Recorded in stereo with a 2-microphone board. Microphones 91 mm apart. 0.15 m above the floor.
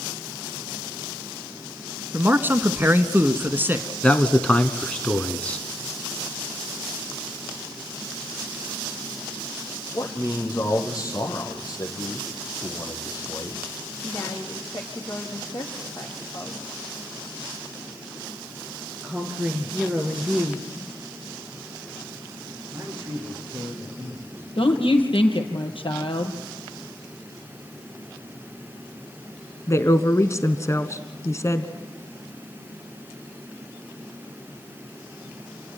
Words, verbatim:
Remarks on preparing food for the sick. That was the time for stories. What means all the sorrows that we to one of this place? Now you expect to go to the circus, I suppose. Conquering hero indeed. Don't you think it, my child? They overreach themselves, he said.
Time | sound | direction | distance
2.1 | a man speaking | 25° right (ahead or behind) | 1.3 m
4.0 | a man speaking | 15° left (ahead or behind) | 1.1 m
9.9 | a man speaking | 40° left (ahead or behind) | 4 m
14.0 | a woman speaking | 45° left (ahead or behind) | 6.5 m
19.0 | a woman speaking | 5° right (ahead or behind) | 2 m
22.7 | a man speaking | 25° right (ahead or behind) | 6 m
24.6 | a woman speaking | 70° left (ahead or behind) | 3.5 m
29.7 | a woman speaking | 35° left (ahead or behind) | 1.3 m